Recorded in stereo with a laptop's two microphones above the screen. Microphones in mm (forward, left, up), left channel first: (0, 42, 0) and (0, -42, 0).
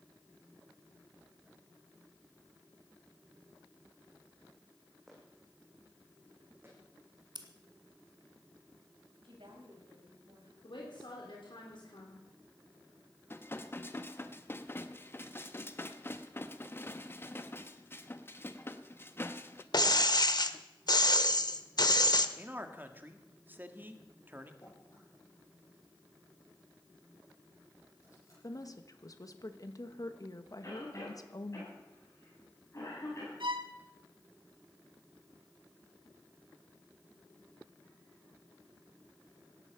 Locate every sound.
5.1 s footsteps: centre (ahead or behind), 3.5 m; by 6.8 s 30° right (ahead or behind), 3.5 m
7.3 s scissors: 60° right (ahead or behind), 1.5 m
9.2 s a woman speaking: 85° right, 4.5 m
10.6 s a woman speaking: 80° left, 3 m
13.3 s dishes clattering: 30° left (ahead or behind), 0.7 m
19.7 s breaking glass: 55° left (ahead or behind), 0.9 m
22.4 s a man speaking: 25° right (ahead or behind), 1.7 m
24.6 s dripping: 45° left (ahead or behind), 9.5 m
28.4 s a woman speaking: 45° left (ahead or behind), 1.3 m
30.6 s a cough: 40° left (ahead or behind), 9 m
33.4 s a violin: 90° right, 1.1 m